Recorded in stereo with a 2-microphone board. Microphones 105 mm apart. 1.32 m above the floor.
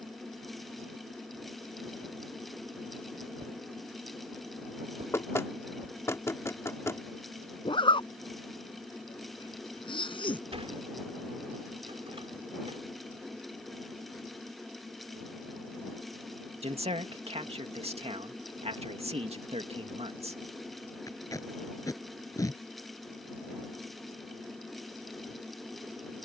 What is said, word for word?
Genseric captured this town after a siege of thirteen months.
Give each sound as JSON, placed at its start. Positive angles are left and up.
{"t": 3.4, "sound": "a whoosh", "side_deg": -85}
{"t": 5.1, "sound": "knocking", "side_deg": 25}
{"t": 7.7, "sound": "a zipper", "side_deg": 50}
{"t": 10.5, "sound": "a sliding door", "side_deg": -65}
{"t": 16.6, "sound": "a man speaking", "side_deg": -70}
{"t": 21.1, "sound": "tape being pulled", "side_deg": 30}